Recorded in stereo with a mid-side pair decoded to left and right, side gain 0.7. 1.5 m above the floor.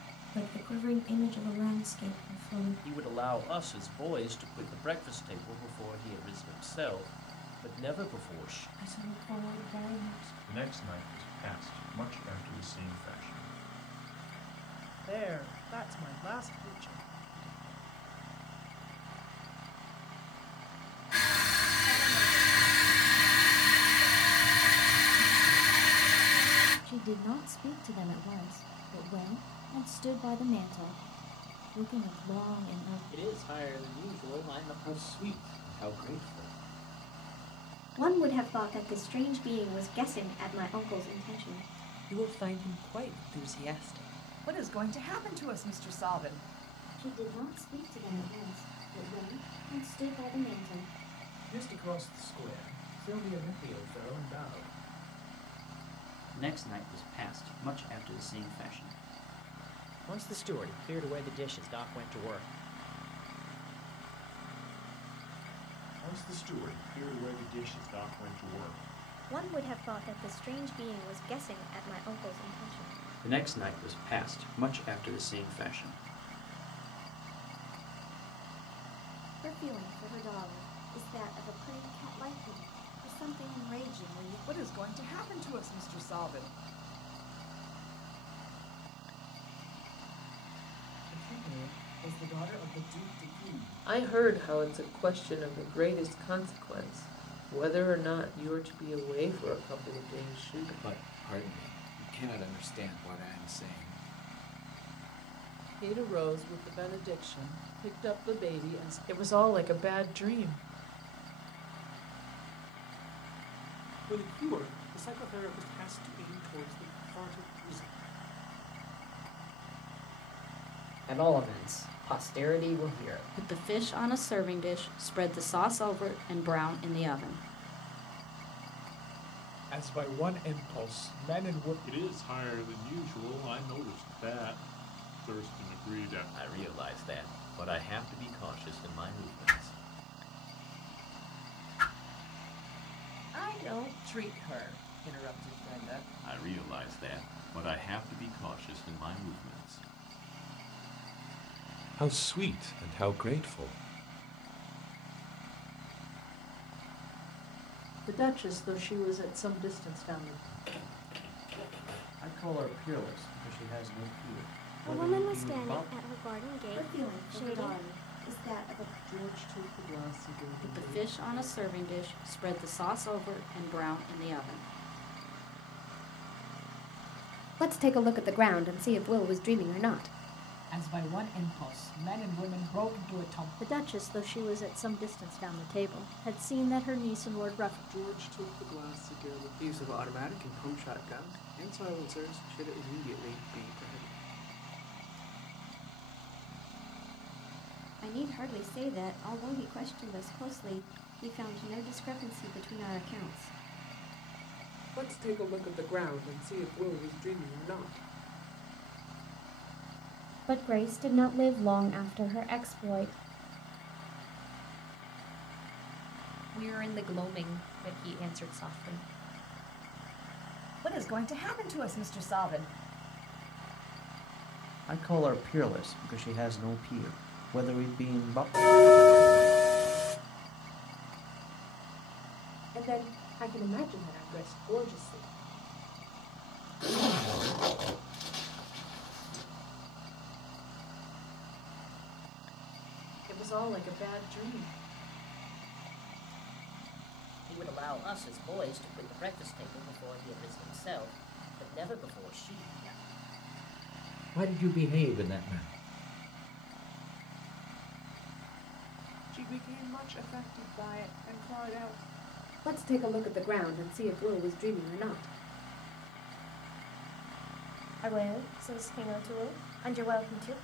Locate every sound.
0.3 s a woman speaking: 40° left, 2.5 m
2.8 s a man speaking: 15° left, 0.9 m
8.8 s a woman speaking: 35° left, 1.6 m
10.5 s a man speaking: 45° left, 2 m
15.1 s a woman speaking: straight ahead, 0.7 m
21.1 s crushing: 45° left, 2 m
26.9 s a woman speaking: 70° left, 0.6 m
33.1 s a man speaking: 65° left, 1.6 m
34.8 s a man speaking: 65° left, 1.8 m
38.0 s a woman speaking: 60° left, 1.3 m
42.1 s a woman speaking: 20° left, 0.8 m
44.5 s a woman speaking: 60° right, 0.7 m
47.0 s a woman speaking: 65° left, 2 m
51.5 s a man speaking: 55° left, 2 m
56.4 s a man speaking: 30° left, 1.4 m
60.1 s a man speaking: straight ahead, 0.6 m
66.0 s a man speaking: 40° left, 1.7 m
69.3 s a woman speaking: 20° right, 0.6 m
73.2 s a man speaking: 50° left, 1.2 m
79.4 s a woman speaking: 55° left, 0.9 m
84.5 s a woman speaking: 60° left, 0.7 m
91.1 s a man speaking: 65° left, 2 m
93.9 s a woman speaking: 30° left, 1.0 m
100.8 s a man speaking: 45° left, 1.1 m
105.8 s a woman speaking: 60° right, 0.6 m
109.1 s a woman speaking: 70° right, 0.6 m
114.1 s a man speaking: 40° left, 1.0 m
121.1 s a man speaking: 60° left, 2 m
123.3 s a woman speaking: 25° left, 0.8 m
129.7 s a man speaking: 15° left, 0.8 m
131.8 s a man speaking: 60° left, 1.0 m
136.3 s a man speaking: 30° left, 1.0 m
139.5 s a whoosh: 40° left, 1.0 m
143.3 s a woman speaking: 10° left, 0.9 m
146.2 s a man speaking: 15° left, 1.0 m
152.0 s a man speaking: 5° left, 0.6 m
158.1 s a woman speaking: 55° left, 1.1 m
160.4 s a squeak: 45° left, 1.9 m
162.2 s a man speaking: 35° left, 1.4 m
164.8 s a woman speaking: 20° right, 0.5 m
166.8 s a woman speaking: 60° left, 1.4 m
169.1 s a woman speaking: 45° left, 2.0 m
170.6 s a woman speaking: 40° left, 0.9 m
177.6 s a woman speaking: 45° left, 0.6 m
180.7 s a man speaking: straight ahead, 0.8 m
183.6 s a woman speaking: 10° left, 0.5 m
187.9 s a woman speaking: 40° left, 0.9 m
189.6 s a man speaking: 40° left, 0.9 m
198.0 s a woman speaking: 5° left, 0.9 m
205.0 s a woman speaking: 40° left, 1.1 m
210.5 s a woman speaking: 35° right, 0.6 m
216.5 s a woman speaking: 5° right, 0.7 m
220.8 s a woman speaking: straight ahead, 0.8 m
224.9 s a man speaking: 10° left, 0.8 m
228.5 s a bell: 15° left, 0.8 m
232.7 s a woman speaking: 65° left, 1.6 m
236.8 s a zipper: 55° left, 2.5 m
243.3 s a woman speaking: 70° left, 1.6 m
247.5 s a man speaking: 35° left, 1.2 m
254.3 s a man speaking: 15° left, 0.7 m
259.3 s a woman speaking: 50° left, 1.0 m
262.6 s a woman speaking: 65° left, 1.3 m
268.0 s a woman speaking: 20° left, 1.0 m